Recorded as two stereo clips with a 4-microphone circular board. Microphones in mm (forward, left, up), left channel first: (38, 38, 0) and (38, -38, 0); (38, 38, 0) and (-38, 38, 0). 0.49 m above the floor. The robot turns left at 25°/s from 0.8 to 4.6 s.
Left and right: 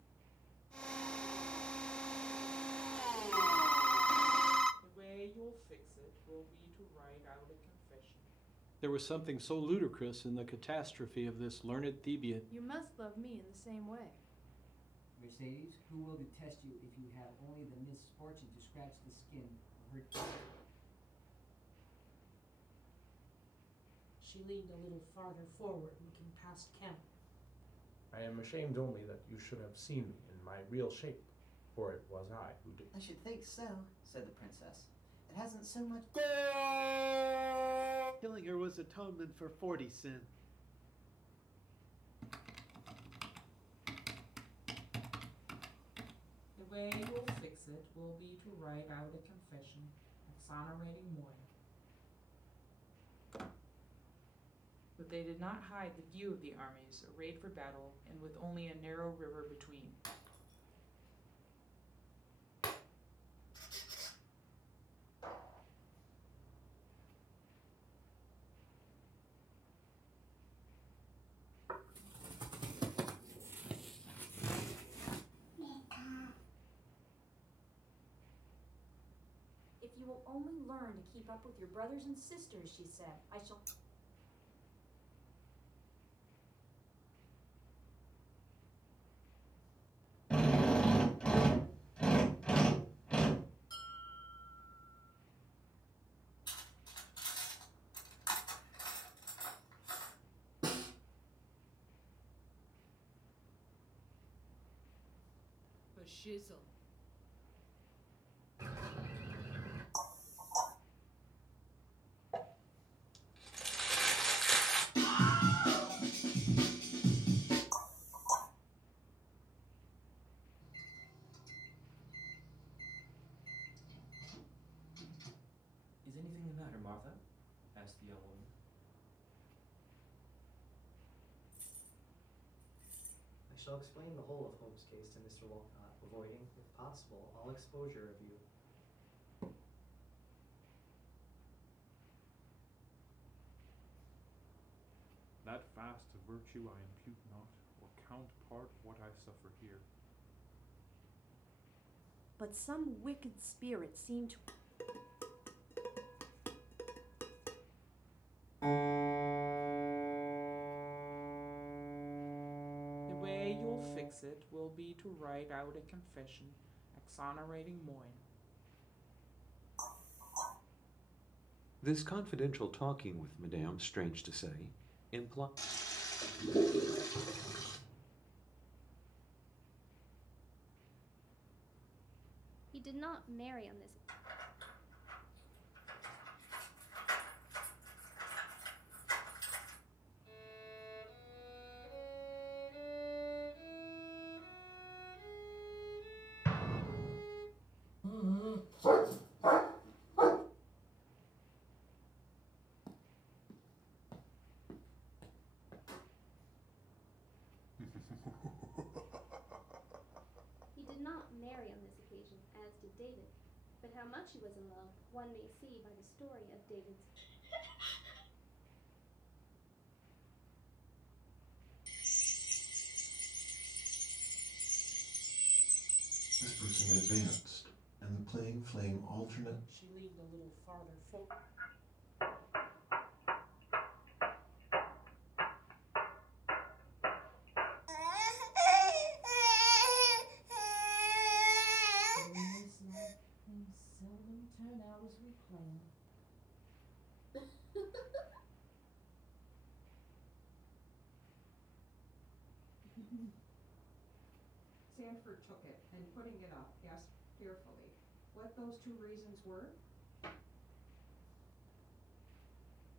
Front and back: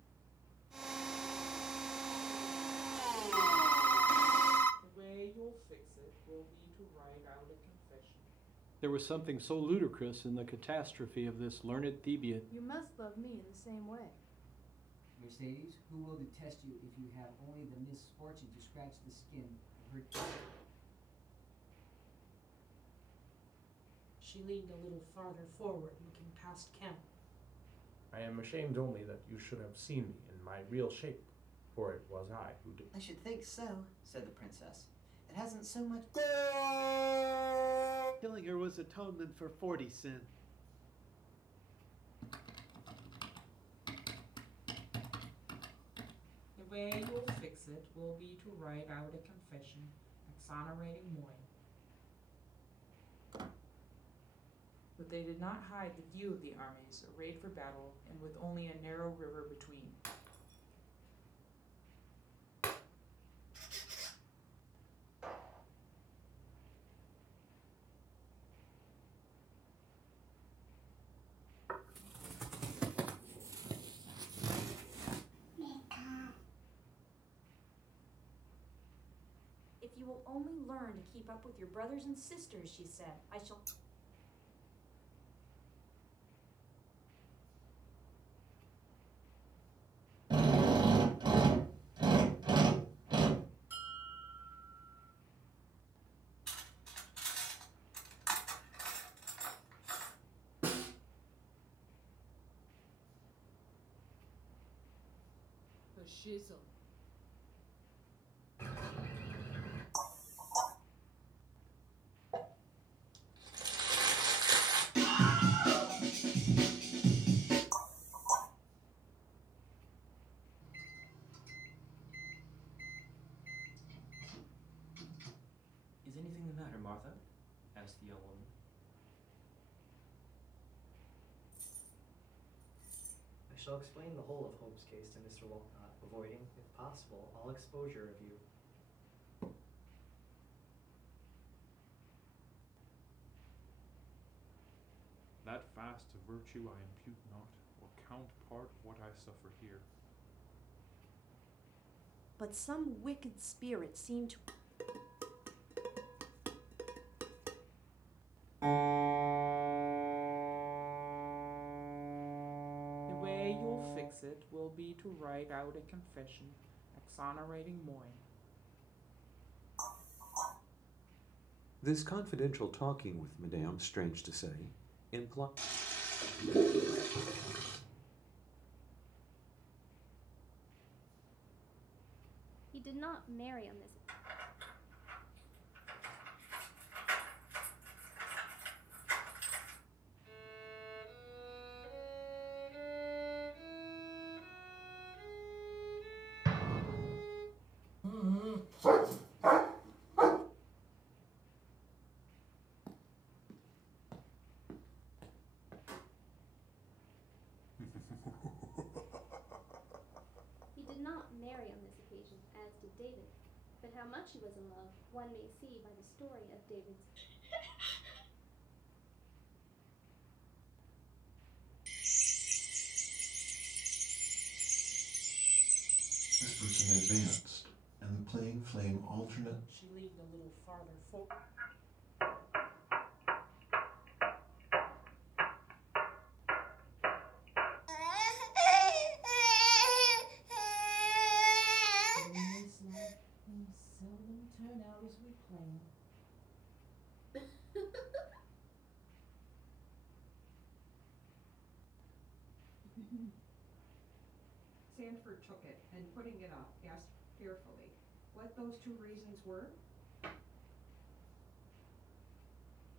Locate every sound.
3.3 s a phone ringing: 50° left, 0.6 m; by 4.7 s 15° left, 0.6 m
4.8 s a woman speaking: 165° left, 1.8 m
8.8 s a man speaking: 165° left, 0.7 m
12.5 s a woman speaking: straight ahead, 1.1 m
15.2 s a man speaking: 140° left, 3 m
20.1 s a gunshot: 90° left, 4 m
24.2 s a woman speaking: 85° left, 4.5 m
28.1 s a man speaking: 120° left, 1.5 m
32.9 s a man speaking: 85° left, 2.5 m
36.1 s a shout: 20° right, 1.0 m
38.2 s a man speaking: 135° right, 0.7 m
42.2 s typing on a keyboard: 5° right, 1.0 m
46.6 s a woman speaking: 85° left, 4.5 m
53.3 s a squeak: 175° left, 0.7 m
55.0 s a woman speaking: 20° right, 1.4 m
60.0 s breaking glass: 60° left, 2 m
63.5 s a squeak: 100° left, 6 m
65.2 s a gunshot: 105° left, 5 m
71.7 s footsteps: 85° right, 3.5 m; by 75.2 s 130° left, 2.5 m
75.3 s a child speaking: 105° left, 3.5 m
79.8 s a woman speaking: 95° right, 2.0 m
83.7 s scissors: 40° left, 0.7 m
90.3 s a drill: 165° left, 1.6 m
93.7 s a bell: 115° left, 5.5 m
96.5 s cutlery clinking: 80° left, 2.5 m
100.6 s a snare drum: 115° right, 3.5 m
106.0 s a woman speaking: straight behind, 1.6 m
108.6 s a bird: 55° right, 2.5 m
109.9 s knocking: 85° right, 1.1 m
112.3 s crumpling: 175° left, 2 m
115.0 s a scream: 100° left, 3 m
117.7 s knocking: 50° left, 1.1 m
120.6 s a microwave: 115° left, 6.5 m
126.0 s a man speaking: 100° right, 3 m
131.5 s keys jangling: 20° right, 1.4 m
133.5 s a man speaking: 110° left, 5.5 m
139.4 s a thud: 70° right, 2 m
145.4 s a man speaking: 85° right, 0.7 m
152.4 s a woman speaking: 105° right, 0.7 m
154.5 s dishes clattering: 130° left, 0.7 m
158.6 s a piano: 130° left, 2.5 m
163.1 s a woman speaking: 175° right, 0.7 m
169.8 s knocking: 110° right, 3 m
171.8 s a man speaking: 20° left, 0.9 m
175.6 s a toilet flushing: 65° left, 2 m
177.1 s an explosion: 160° left, 2 m
182.7 s a woman speaking: 5° right, 0.7 m
184.1 s keys jangling: 115° left, 5.5 m
190.2 s a violin: 90° left, 6.5 m
196.4 s an explosion: 145° left, 2.5 m
198.0 s a dog barking: 90° left, 1.4 m
202.9 s footsteps: 75° left, 1.5 m; by 205.8 s 115° left, 3 m
205.9 s a pop: 120° left, 4 m
207.8 s laughter: 25° right, 0.8 m
210.8 s a woman speaking: 50° left, 1.0 m
217.2 s laughter: 80° left, 3.5 m
221.9 s a drill: 90° left, 0.8 m
226.4 s a man speaking: 125° left, 3 m
229.7 s a woman speaking: 50° right, 1.8 m
231.3 s hammering: 105° left, 1.4 m
237.9 s a baby crying: 65° right, 0.6 m
242.2 s a woman speaking: 105° left, 3 m
247.3 s a giggle: 85° left, 6.5 m
252.8 s a giggle: 105° left, 3.5 m
254.9 s a woman speaking: 120° left, 5 m
260.2 s a cupboard door: 115° left, 4.5 m